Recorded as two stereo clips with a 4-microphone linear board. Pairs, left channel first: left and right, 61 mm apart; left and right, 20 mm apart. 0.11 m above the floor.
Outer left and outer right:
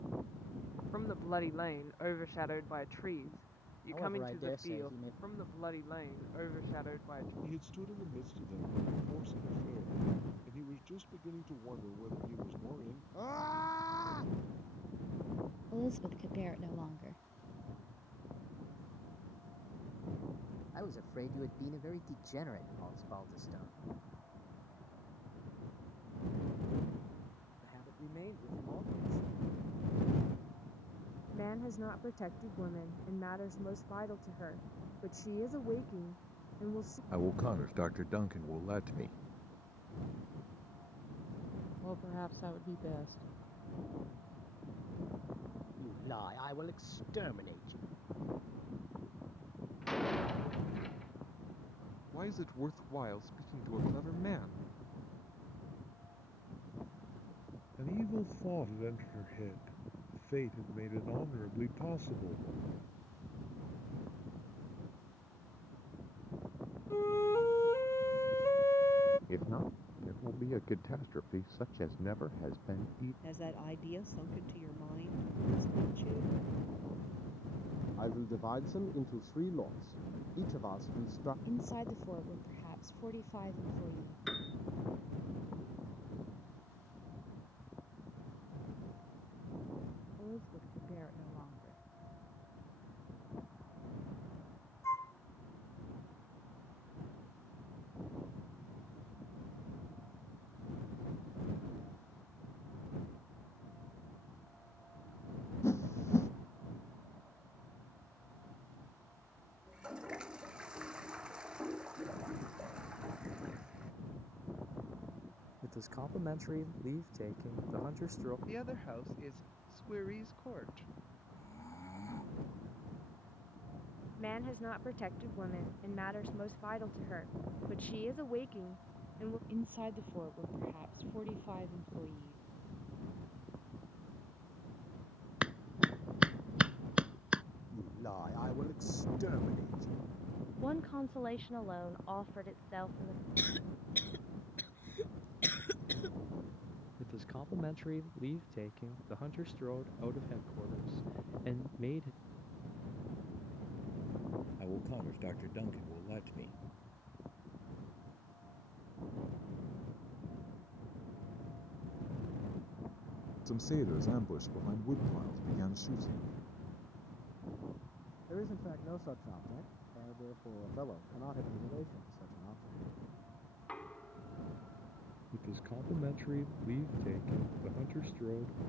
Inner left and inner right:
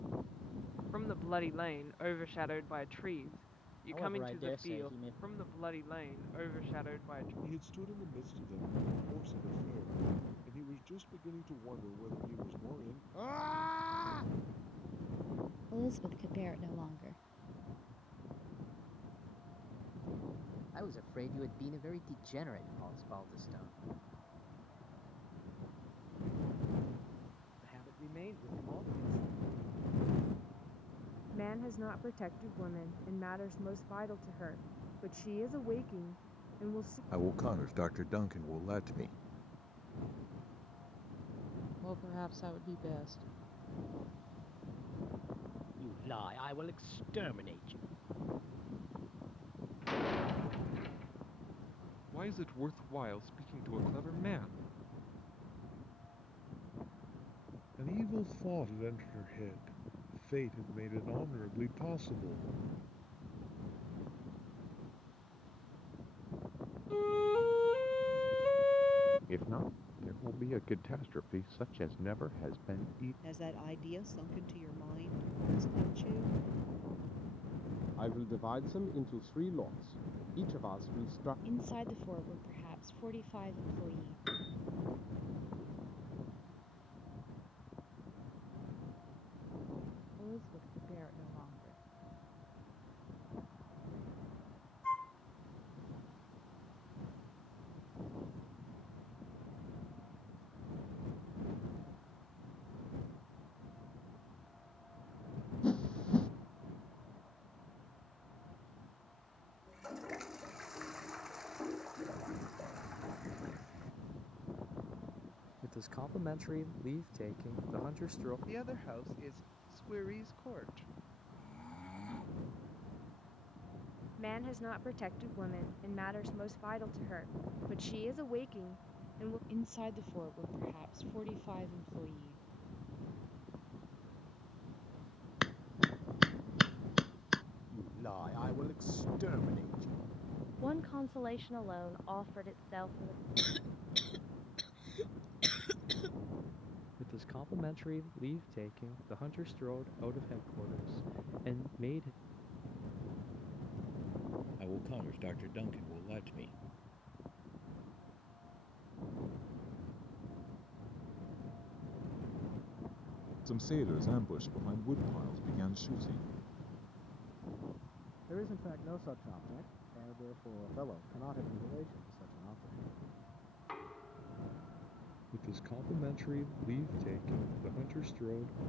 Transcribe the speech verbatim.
From the bloody lane overshadowed by trees, you come into the field. From the bloody lane overshadowed by trees. He had stood in the midst of them like a horse at a fair, and he was just beginning to wonder whether he was more in. Ah! Elizabeth could bear it no longer. I was afraid you had been a very degenerate, Osbaldistone. The habit remained with him always. Man has not protected woman in matters most vital to her, but she is awaking and will see. I will come if Doctor Duncan will let me. Well, perhaps that would be best. You lie. I will exterminate you. Why is it worthwhile speaking to a clever man? An evil thought had entered her head. Fate had made it honorably possible. If not, there will be a catastrophe such as never has been eaten. Has that idea sunk into your mind, Miss Quinchu? I will divide them into three lots. Each of us will strike. Inside the fort were perhaps forty-five employees. Elizabeth could bear it no longer. With this complimentary leave-taking, the hunter strolled. The other house is Squeery's Court. Man has not protected woman in matters most vital to her, but she is awaking and will. Inside the fort were perhaps forty-five employees. You lie, I will exterminate you. One consolation alone offered itself in the. With this complimentary leave-taking, the hunter strode out of headquarters and made. I will come if Doctor Duncan will let me. Some sailors ambushed behind woodpiles began shooting. There is in fact no such object, and therefore Othello cannot have any relation to such an object. With his complimentary leave-taking, the hunter strode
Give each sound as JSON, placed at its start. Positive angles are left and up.
{"t": 0.9, "sound": "a woman speaking", "side_deg": 65}
{"t": 3.9, "sound": "a man speaking", "side_deg": 70}
{"t": 5.2, "sound": "a woman speaking", "side_deg": 80}
{"t": 7.4, "sound": "a man speaking", "side_deg": -10}
{"t": 13.1, "sound": "a scream", "side_deg": 75}
{"t": 15.7, "sound": "a woman speaking", "side_deg": 10}
{"t": 20.7, "sound": "a man speaking", "side_deg": 60}
{"t": 27.6, "sound": "a man speaking", "side_deg": 70}
{"t": 31.3, "sound": "a woman speaking", "side_deg": 65}
{"t": 37.1, "sound": "a man speaking", "side_deg": -20}
{"t": 41.8, "sound": "a woman speaking", "side_deg": 30}
{"t": 45.8, "sound": "a man speaking", "side_deg": 80}
{"t": 49.8, "sound": "a door slam", "side_deg": 5}
{"t": 52.1, "sound": "a man speaking", "side_deg": 80}
{"t": 57.8, "sound": "a man speaking", "side_deg": 45}
{"t": 66.9, "sound": "a flute", "side_deg": 50}
{"t": 69.3, "sound": "a man speaking", "side_deg": 70}
{"t": 73.2, "sound": "a woman speaking", "side_deg": 35}
{"t": 78.0, "sound": "a man speaking", "side_deg": 70}
{"t": 81.5, "sound": "a woman speaking", "side_deg": 60}
{"t": 84.3, "sound": "a piano", "side_deg": 5}
{"t": 90.2, "sound": "a woman speaking", "side_deg": 20}
{"t": 94.8, "sound": "a flute", "side_deg": 55}
{"t": 105.6, "sound": "a whoosh", "side_deg": 50}
{"t": 109.7, "sound": "a toilet flushing", "side_deg": -15}
{"t": 115.6, "sound": "a man speaking", "side_deg": -55}
{"t": 118.5, "sound": "a woman speaking", "side_deg": 10}
{"t": 121.4, "sound": "snoring", "side_deg": 60}
{"t": 124.2, "sound": "a woman speaking", "side_deg": 25}
{"t": 129.5, "sound": "a woman speaking", "side_deg": -30}
{"t": 135.4, "sound": "a clap", "side_deg": -20}
{"t": 137.7, "sound": "a man speaking", "side_deg": 65}
{"t": 140.6, "sound": "a woman speaking", "side_deg": 15}
{"t": 143.4, "sound": "a cough", "side_deg": 40}
{"t": 147.0, "sound": "a man speaking", "side_deg": 5}
{"t": 154.6, "sound": "a man speaking", "side_deg": 55}
{"t": 163.5, "sound": "a man speaking", "side_deg": 60}
{"t": 168.3, "sound": "a man speaking", "side_deg": 65}
{"t": 173.6, "sound": "knocking", "side_deg": 20}
{"t": 175.3, "sound": "a man speaking", "side_deg": -30}